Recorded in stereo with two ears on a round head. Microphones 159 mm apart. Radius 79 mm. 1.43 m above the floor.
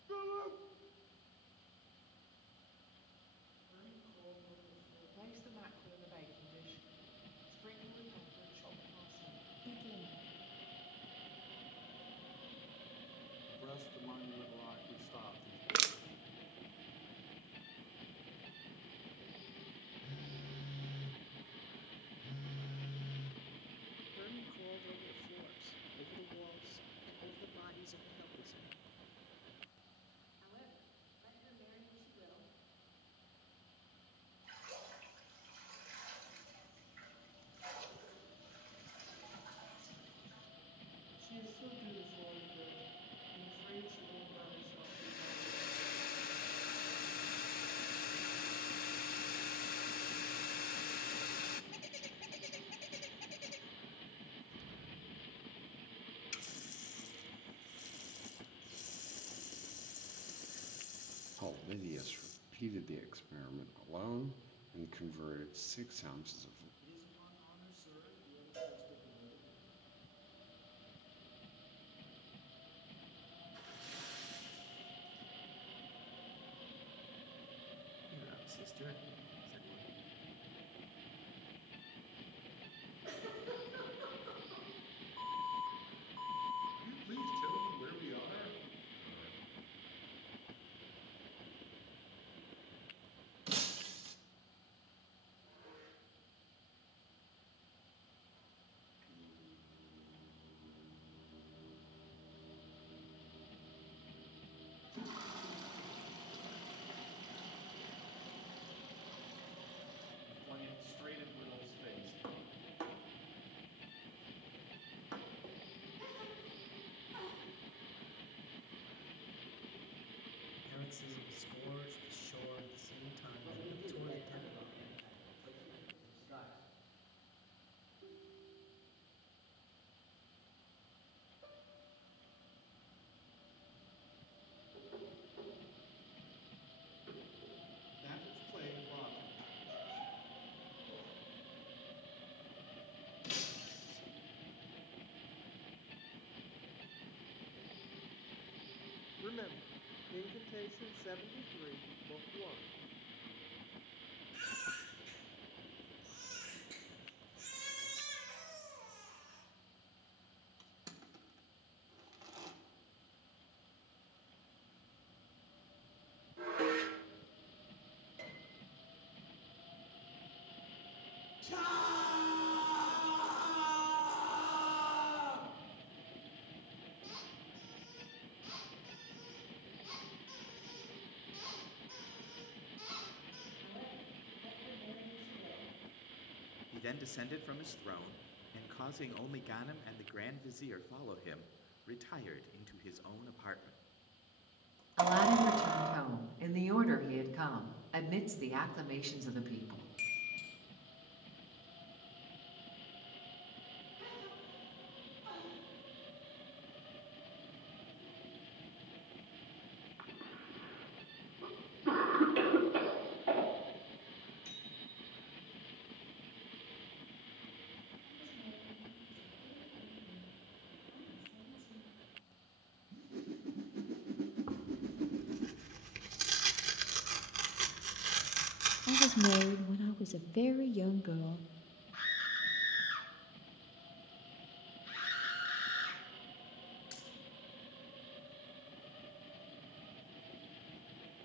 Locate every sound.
0.1 s a shout: 70° right (ahead or behind), 1.6 m
3.7 s a woman speaking: 60° right (ahead or behind), 7.5 m
5.2 s a woman speaking: 10° right (ahead or behind), 2.5 m
9.7 s a woman speaking: 20° right (ahead or behind), 1.7 m
13.5 s a man speaking: 15° left (ahead or behind), 1.2 m
15.7 s crushing: 60° right (ahead or behind), 0.5 m
20.0 s a phone buzzing: 50° left (ahead or behind), 0.8 m
24.2 s a woman speaking: 60° left (ahead or behind), 0.5 m
30.4 s a woman speaking: 90° right, 4 m
34.4 s a splash: 55° right (ahead or behind), 1.8 m
41.1 s a woman speaking: 50° right (ahead or behind), 3 m
44.8 s a hair dryer: 55° left (ahead or behind), 0.7 m
51.7 s a bird: 40° left (ahead or behind), 0.6 m
54.5 s an explosion: 90° right, 0.7 m
56.3 s a running tap: 45° left (ahead or behind), 0.8 m
61.4 s a man speaking: 35° right (ahead or behind), 0.5 m
66.8 s a man speaking: 85° right, 2 m
68.5 s a cowbell: 60° right (ahead or behind), 10 m
73.5 s a splash: 70° right (ahead or behind), 5 m
78.1 s a man speaking: 75° right (ahead or behind), 1.2 m
83.0 s a giggle: 80° right, 7 m
85.2 s an alarm: 90° right, 3 m
86.8 s a man speaking: 70° left (ahead or behind), 2.0 m
93.5 s breaking glass: 35° right (ahead or behind), 1.1 m
95.4 s dishes clattering: 45° right (ahead or behind), 3.5 m
99.0 s singing: 70° right (ahead or behind), 3 m
104.8 s a toilet flushing: 25° right (ahead or behind), 2.5 m
110.2 s a man speaking: 80° right, 2.5 m
112.2 s dishes clattering: 70° right (ahead or behind), 1.9 m
116.0 s a gasp: 10° right (ahead or behind), 7.5 m
120.6 s a man speaking: 80° left, 1.1 m
123.4 s a man speaking: 85° right, 4.5 m
128.0 s a ringtone: 75° right (ahead or behind), 1.1 m
131.4 s a piano: 40° right (ahead or behind), 3 m
134.7 s knocking: 80° right, 5 m
138.0 s a man speaking: 45° left (ahead or behind), 3 m
139.4 s a squeak: 40° right (ahead or behind), 9 m
143.2 s breaking glass: 45° left (ahead or behind), 1.1 m
149.2 s a woman speaking: 15° left (ahead or behind), 0.6 m
154.3 s a baby crying: 75° right (ahead or behind), 8.5 m
160.6 s crushing: 20° right (ahead or behind), 1.4 m
166.4 s dishes clattering: 50° right (ahead or behind), 1.0 m
168.2 s a piano: 50° right (ahead or behind), 4 m
171.4 s a scream: 30° left (ahead or behind), 4.5 m
177.0 s a squeak: 10° right (ahead or behind), 5.5 m
183.6 s a woman speaking: 65° right (ahead or behind), 8.5 m
186.7 s a man speaking: 70° left (ahead or behind), 0.7 m
192.7 s a squeak: 25° right (ahead or behind), 1.0 m
195.0 s a woman speaking: 85° right, 2.0 m
200.0 s a chime: 5° right (ahead or behind), 4 m
204.0 s a gasp: 65° right (ahead or behind), 5.5 m
210.0 s a cough: 85° right, 3 m
214.4 s a bicycle bell: 15° right (ahead or behind), 6 m
218.0 s a woman speaking: 75° right (ahead or behind), 8.5 m
222.9 s a whoosh: 55° right (ahead or behind), 0.6 m
224.5 s tearing paper: 40° right (ahead or behind), 1.1 m
228.9 s a woman speaking: 35° left (ahead or behind), 0.6 m
231.9 s a scream: 15° left (ahead or behind), 2.5 m
236.9 s a dropped coin: 60° left (ahead or behind), 5.5 m